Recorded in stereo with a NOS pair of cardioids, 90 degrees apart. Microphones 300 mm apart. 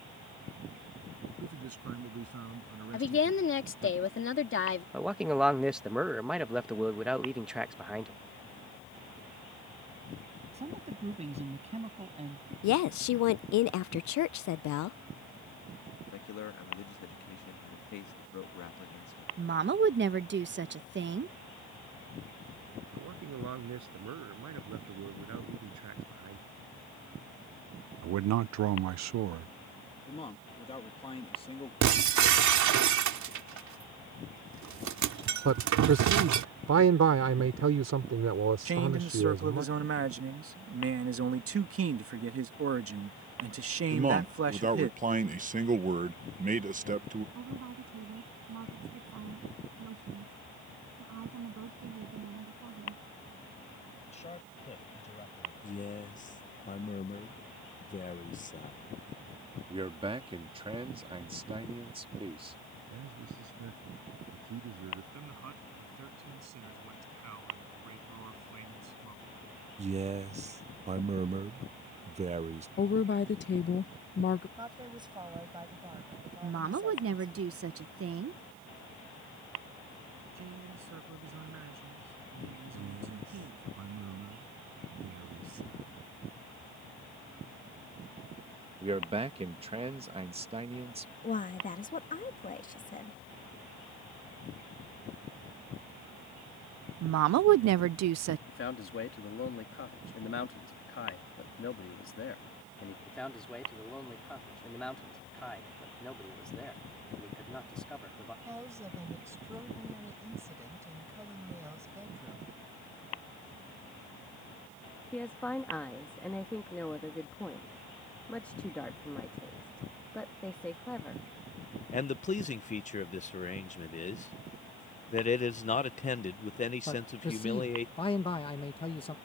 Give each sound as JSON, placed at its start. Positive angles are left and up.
{"t": 1.4, "sound": "a man speaking", "azimuth_deg": -50}
{"t": 2.9, "sound": "a woman speaking", "azimuth_deg": 40}
{"t": 4.9, "sound": "a man speaking", "azimuth_deg": -5}
{"t": 10.5, "sound": "a man speaking", "azimuth_deg": -20}
{"t": 12.6, "sound": "a woman speaking", "azimuth_deg": 65}
{"t": 16.1, "sound": "a man speaking", "azimuth_deg": 65}
{"t": 19.4, "sound": "a woman speaking", "azimuth_deg": -40}
{"t": 22.9, "sound": "a man speaking", "azimuth_deg": -65}
{"t": 28.0, "sound": "a man speaking", "azimuth_deg": -60}
{"t": 30.1, "sound": "a man speaking", "azimuth_deg": 15}
{"t": 31.8, "sound": "breaking glass", "azimuth_deg": -70}
{"t": 35.5, "sound": "a man speaking", "azimuth_deg": -55}
{"t": 38.6, "sound": "a man speaking", "azimuth_deg": -45}
{"t": 43.9, "sound": "a man speaking", "azimuth_deg": -25}
{"t": 47.4, "sound": "a woman speaking", "azimuth_deg": -60}
{"t": 54.1, "sound": "a man speaking", "azimuth_deg": 20}
{"t": 55.6, "sound": "a man speaking", "azimuth_deg": 25}
{"t": 59.7, "sound": "a man speaking", "azimuth_deg": -15}
{"t": 62.9, "sound": "a man speaking", "azimuth_deg": -65}
{"t": 65.1, "sound": "a man speaking", "azimuth_deg": -60}
{"t": 69.8, "sound": "a man speaking", "azimuth_deg": -20}
{"t": 72.8, "sound": "a woman speaking", "azimuth_deg": 35}
{"t": 74.6, "sound": "a woman speaking", "azimuth_deg": -15}
{"t": 76.4, "sound": "a woman speaking", "azimuth_deg": -50}
{"t": 80.3, "sound": "a man speaking", "azimuth_deg": -55}
{"t": 82.7, "sound": "a man speaking", "azimuth_deg": -65}
{"t": 88.8, "sound": "a man speaking", "azimuth_deg": -20}
{"t": 91.2, "sound": "a woman speaking", "azimuth_deg": 25}
{"t": 97.0, "sound": "a woman speaking", "azimuth_deg": -60}
{"t": 98.5, "sound": "a man speaking", "azimuth_deg": 40}
{"t": 103.1, "sound": "a man speaking", "azimuth_deg": 5}
{"t": 108.5, "sound": "a woman speaking", "azimuth_deg": -10}
{"t": 115.1, "sound": "a woman speaking", "azimuth_deg": 5}
{"t": 121.9, "sound": "a man speaking", "azimuth_deg": 25}
{"t": 126.9, "sound": "a man speaking", "azimuth_deg": 15}